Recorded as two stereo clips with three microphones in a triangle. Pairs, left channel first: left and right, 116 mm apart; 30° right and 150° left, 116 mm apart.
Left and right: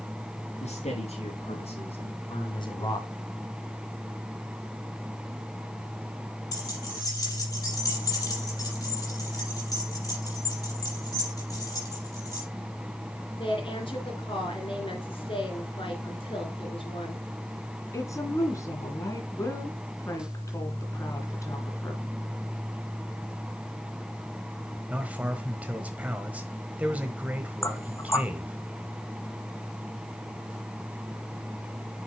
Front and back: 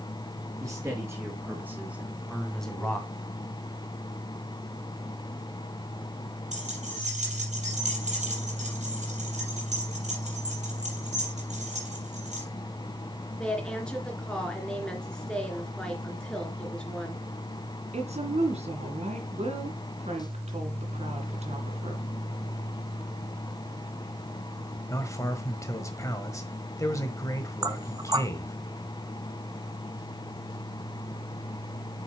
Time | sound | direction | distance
0.6 | a man speaking | 90° left | 4.5 m
6.5 | keys jangling | 150° left | 5 m
13.4 | a woman speaking | 50° left | 3 m
17.9 | a woman speaking | 150° left | 2.5 m
24.9 | a man speaking | 25° right | 1.4 m
27.6 | knocking | 130° left | 0.7 m